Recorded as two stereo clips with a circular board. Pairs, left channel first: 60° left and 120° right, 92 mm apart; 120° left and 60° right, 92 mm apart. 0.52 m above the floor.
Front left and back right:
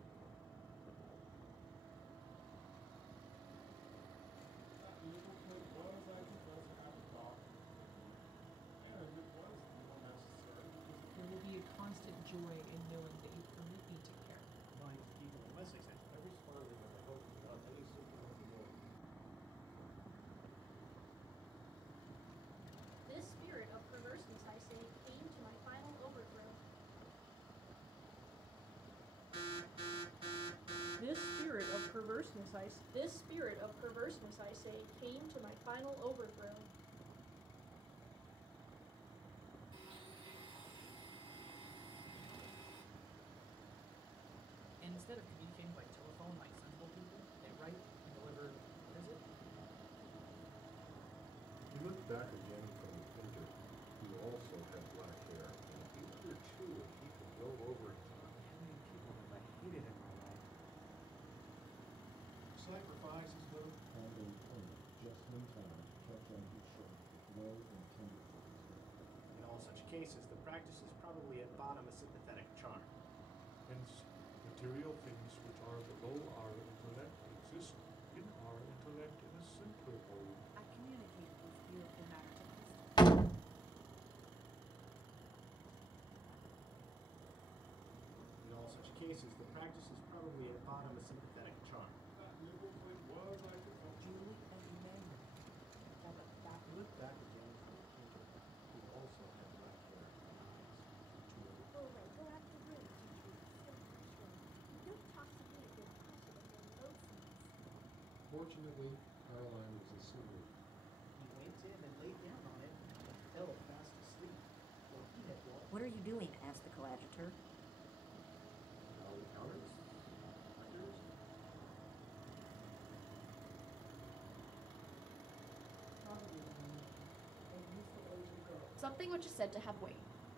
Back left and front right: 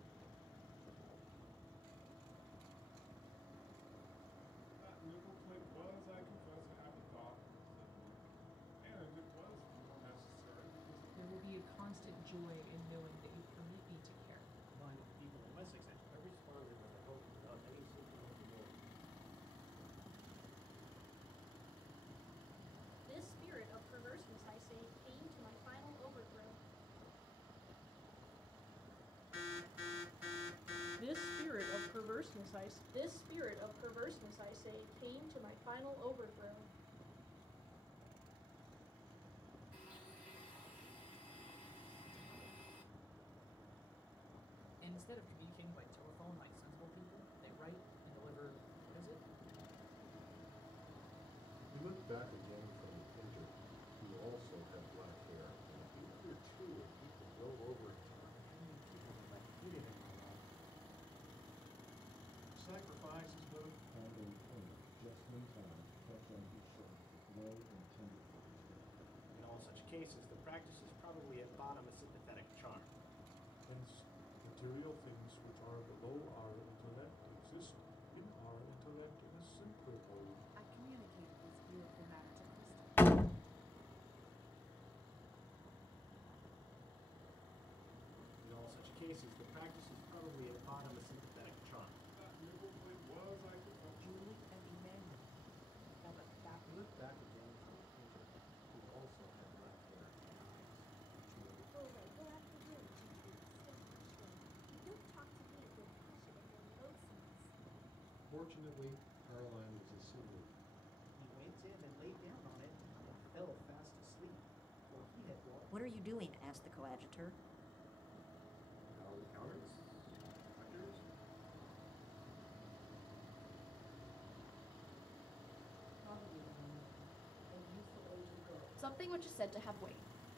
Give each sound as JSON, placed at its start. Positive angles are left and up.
{"t": 4.8, "sound": "a man speaking", "azimuth_deg": -115, "distance_m": 5.5}
{"t": 11.2, "sound": "a woman speaking", "azimuth_deg": -95, "distance_m": 2.5}
{"t": 14.7, "sound": "a man speaking", "azimuth_deg": -115, "distance_m": 1.6}
{"t": 16.1, "sound": "a man speaking", "azimuth_deg": -125, "distance_m": 2.0}
{"t": 23.1, "sound": "a woman speaking", "azimuth_deg": -145, "distance_m": 1.8}
{"t": 29.3, "sound": "an alarm", "azimuth_deg": -130, "distance_m": 4.5}
{"t": 31.0, "sound": "a woman speaking", "azimuth_deg": -140, "distance_m": 0.7}
{"t": 32.9, "sound": "a woman speaking", "azimuth_deg": -95, "distance_m": 1.8}
{"t": 39.7, "sound": "a blender", "azimuth_deg": -135, "distance_m": 3.0}
{"t": 44.8, "sound": "a man speaking", "azimuth_deg": 180, "distance_m": 1.4}
{"t": 51.7, "sound": "a man speaking", "azimuth_deg": -100, "distance_m": 1.4}
{"t": 55.9, "sound": "a man speaking", "azimuth_deg": 160, "distance_m": 1.8}
{"t": 58.4, "sound": "a man speaking", "azimuth_deg": 135, "distance_m": 1.4}
{"t": 62.5, "sound": "a man speaking", "azimuth_deg": -130, "distance_m": 3.5}
{"t": 63.9, "sound": "a man speaking", "azimuth_deg": -105, "distance_m": 2.5}
{"t": 69.3, "sound": "a man speaking", "azimuth_deg": -170, "distance_m": 1.8}
{"t": 73.7, "sound": "a man speaking", "azimuth_deg": 150, "distance_m": 1.5}
{"t": 80.5, "sound": "a woman speaking", "azimuth_deg": -75, "distance_m": 0.8}
{"t": 83.0, "sound": "a door slam", "azimuth_deg": 60, "distance_m": 0.7}
{"t": 88.4, "sound": "a man speaking", "azimuth_deg": -110, "distance_m": 5.0}
{"t": 92.2, "sound": "a man speaking", "azimuth_deg": -130, "distance_m": 3.5}
{"t": 94.0, "sound": "a woman speaking", "azimuth_deg": -130, "distance_m": 1.9}
{"t": 96.7, "sound": "a man speaking", "azimuth_deg": -110, "distance_m": 2.0}
{"t": 101.7, "sound": "a woman speaking", "azimuth_deg": 45, "distance_m": 1.2}
{"t": 108.3, "sound": "a man speaking", "azimuth_deg": -125, "distance_m": 5.0}
{"t": 111.0, "sound": "a man speaking", "azimuth_deg": -115, "distance_m": 1.5}
{"t": 115.7, "sound": "a woman speaking", "azimuth_deg": 30, "distance_m": 0.7}
{"t": 118.9, "sound": "a man speaking", "azimuth_deg": -125, "distance_m": 4.0}
{"t": 125.9, "sound": "a woman speaking", "azimuth_deg": -125, "distance_m": 3.0}
{"t": 128.8, "sound": "a woman speaking", "azimuth_deg": 175, "distance_m": 0.9}